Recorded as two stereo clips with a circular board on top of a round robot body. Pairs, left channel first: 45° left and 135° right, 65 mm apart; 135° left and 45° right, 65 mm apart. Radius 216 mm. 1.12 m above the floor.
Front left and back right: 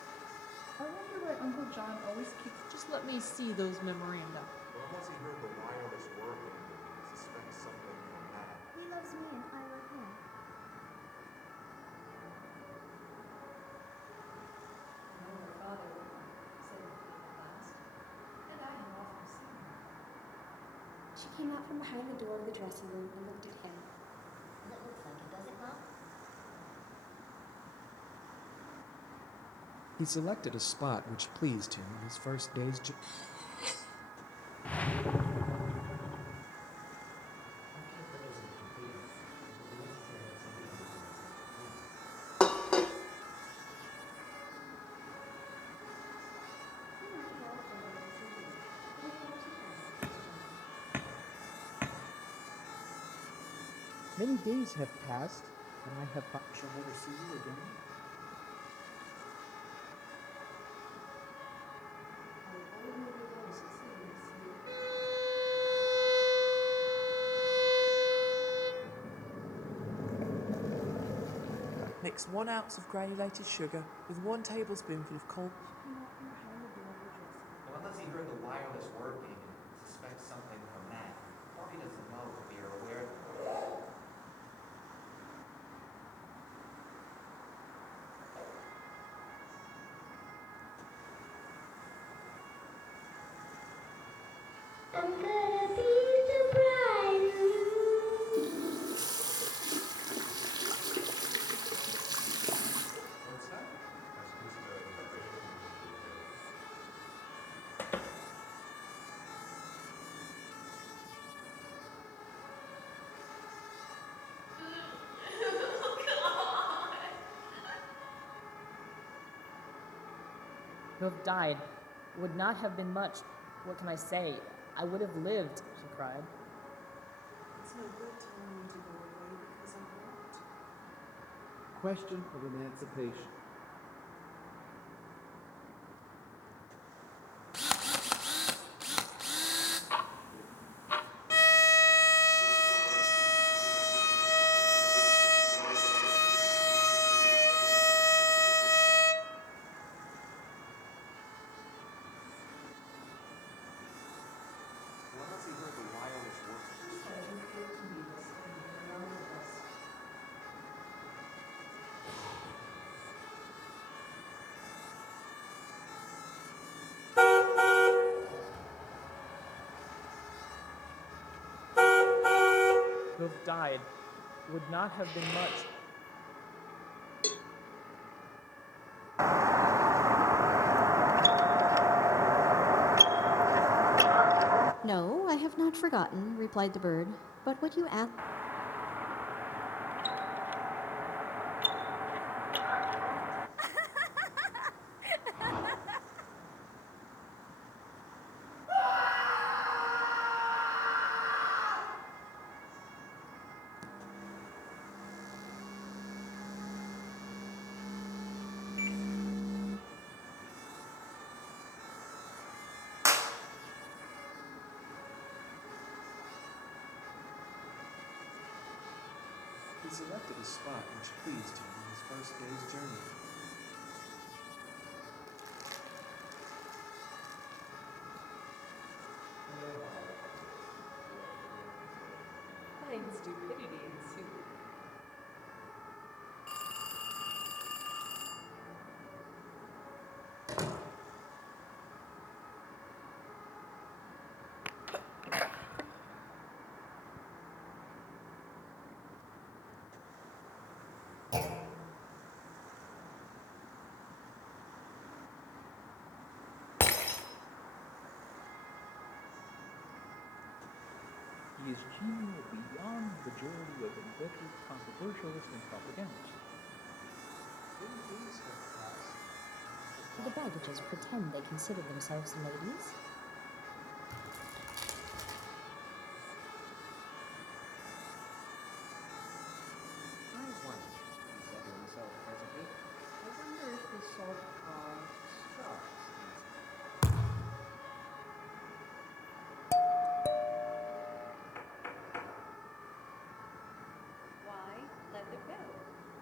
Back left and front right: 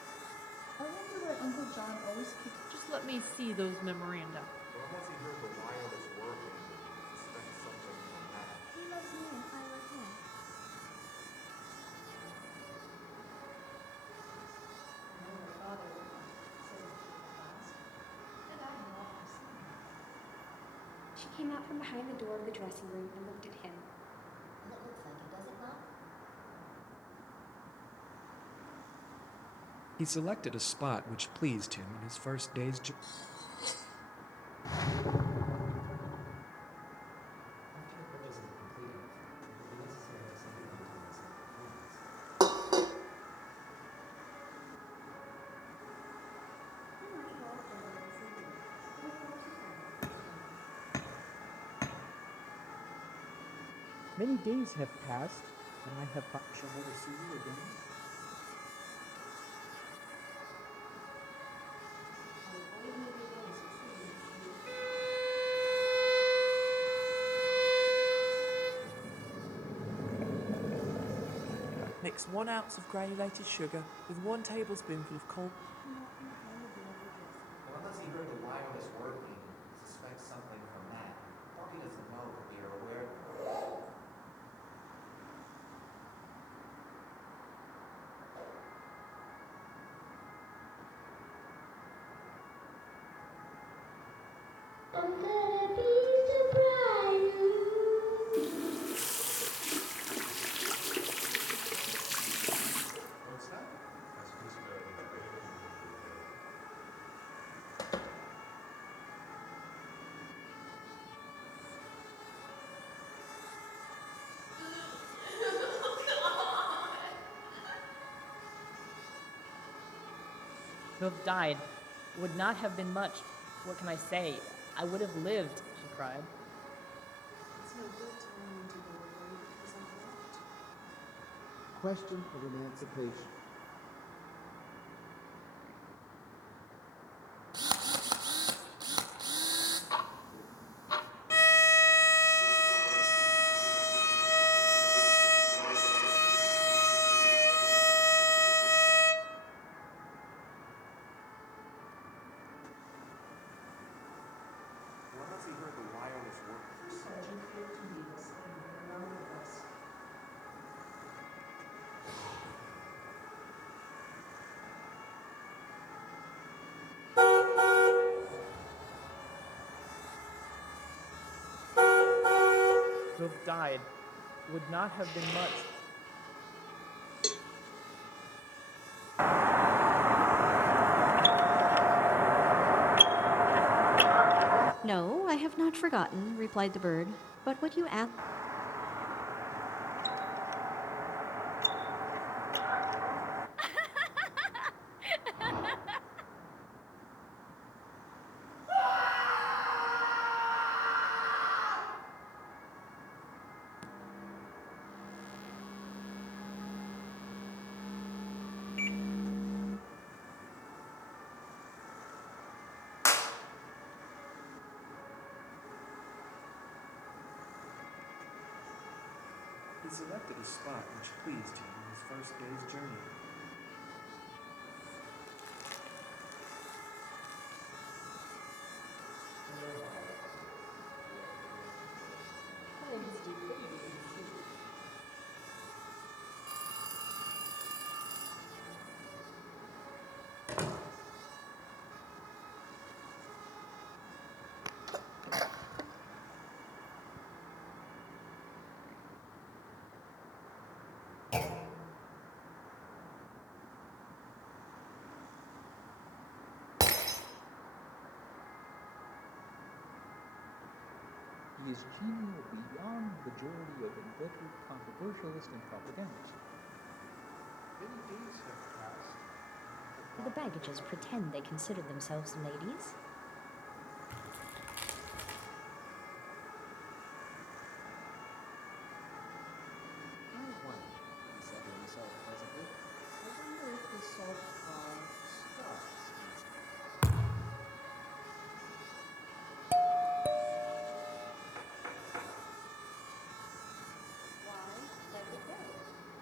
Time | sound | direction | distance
0.8 | a woman speaking | 170° left | 3.5 m
2.7 | a woman speaking | 20° left | 1.8 m
4.7 | a man speaking | 170° right | 4.5 m
8.8 | a woman speaking | 175° right | 1.8 m
15.1 | a woman speaking | 85° right | 8.5 m
21.2 | a woman speaking | 150° right | 4 m
24.6 | a woman speaking | 55° right | 6.5 m
30.0 | a man speaking | 50° left | 0.8 m
33.0 | cutlery clinking | 150° left | 0.6 m
34.6 | a whoosh | 115° left | 0.7 m
37.7 | a man speaking | 70° right | 5.5 m
42.4 | dishes clattering | 30° right | 0.7 m
47.0 | a woman speaking | 100° right | 3.5 m
50.0 | hammering | 170° left | 3 m
54.2 | a man speaking | 95° right | 0.6 m
56.5 | a man speaking | straight ahead | 2.5 m
62.5 | a woman speaking | 10° left | 7.5 m
64.7 | a violin | 115° right | 3 m
68.8 | boiling | 75° left | 1.2 m
72.0 | a woman speaking | 95° right | 1.1 m
75.6 | a woman speaking | straight behind | 3 m
77.7 | a man speaking | 60° right | 8.5 m
83.1 | a zipper | 80° right | 9 m
88.3 | a whoosh | 45° right | 7.5 m
94.9 | singing | 55° right | 1.6 m
98.3 | a running tap | 135° right | 0.6 m
103.2 | a man speaking | 5° right | 8 m
107.8 | a door slam | 110° left | 1.6 m
114.6 | crying | 70° right | 8.5 m
121.0 | a man speaking | 120° right | 1.1 m
127.5 | a woman speaking | 85° right | 4.5 m
131.7 | a man speaking | 165° left | 1.3 m
137.5 | a drill | 50° right | 0.8 m
139.9 | ticking | 105° left | 1.3 m
141.3 | a violin | 90° left | 0.8 m
155.1 | a man speaking | 5° left | 4 m
156.7 | a woman speaking | 75° right | 10 m
162.0 | an explosion | 25° right | 9 m
167.2 | a car horn | 45° right | 3.5 m
173.2 | a man speaking | 10° left | 0.9 m
175.0 | a squeak | 70° right | 7 m
177.2 | a cowbell | 20° left | 0.6 m
179.2 | a doorbell | 100° right | 0.9 m
184.8 | a woman speaking | 55° left | 1.0 m
188.2 | a doorbell | 80° right | 1.4 m
193.6 | laughter | 115° right | 0.8 m
195.3 | a whoosh | 50° right | 8.5 m
198.7 | a scream | 90° right | 7.5 m
203.8 | a microwave | 155° right | 1.5 m
208.8 | a microwave | 165° right | 1.3 m
213.1 | a clap | 175° right | 2 m
219.8 | a man speaking | 100° right | 3 m
225.3 | crumpling | 170° right | 1.5 m
229.5 | a man speaking | straight ahead | 10 m
232.8 | a woman speaking | 155° left | 5.5 m
236.5 | a phone ringing | 30° right | 0.8 m
240.5 | a door slam | 100° right | 3 m
244.7 | a sneeze | 70° right | 0.7 m
251.3 | a clunk | 145° right | 4 m
256.8 | breaking glass | 10° right | 1.2 m
261.6 | a man speaking | 10° right | 1.5 m
267.8 | a man speaking | 110° right | 3 m
270.2 | a woman speaking | 145° right | 1.1 m
274.1 | tearing paper | 110° right | 3.5 m
280.3 | a man speaking | 155° left | 3 m
287.0 | a thud | 70° left | 1.3 m
289.7 | a doorbell | 10° left | 0.9 m
291.6 | knocking | 10° right | 4 m
294.4 | a woman speaking | 120° left | 3.5 m